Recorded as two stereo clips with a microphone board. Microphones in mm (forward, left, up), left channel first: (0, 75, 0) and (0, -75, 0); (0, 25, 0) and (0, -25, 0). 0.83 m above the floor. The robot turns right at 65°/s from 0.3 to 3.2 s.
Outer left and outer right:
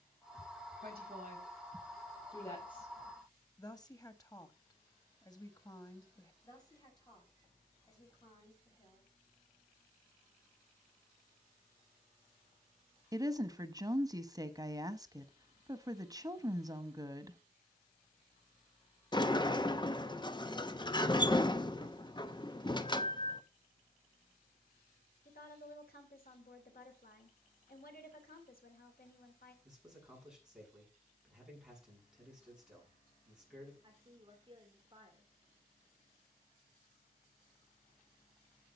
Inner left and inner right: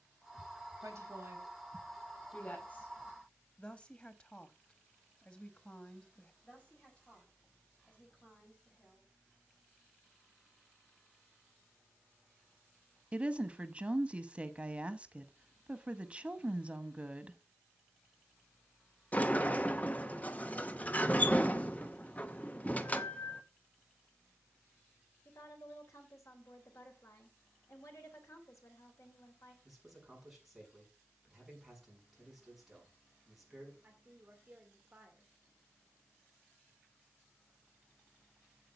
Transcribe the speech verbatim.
twenty-five. Duets. Thus he had talked as we climbed the hill. Thus he had talked as we climbed the hill. It isn't for Jonesy's sake I ask it, but for the children's own good. We thought of a little compass on board the Butterfly, and wondered if a compass would help anyone find... This was accomplished safely, but having passed him, Teddy stood still, in the spirit of... I see you are feeling inspired.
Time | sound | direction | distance
0.8 | a woman speaking | 85° right | 4 m
3.6 | a woman speaking | 25° left (ahead or behind) | 1.3 m
6.4 | a woman speaking | 25° left (ahead or behind) | 6 m
13.1 | a woman speaking | 25° right (ahead or behind) | 0.9 m
19.1 | a sliding door | 30° left (ahead or behind) | 0.8 m
25.2 | a woman speaking | 80° left | 3 m
29.6 | a man speaking | 5° right (ahead or behind) | 7 m
33.8 | a woman speaking | 30° right (ahead or behind) | 2 m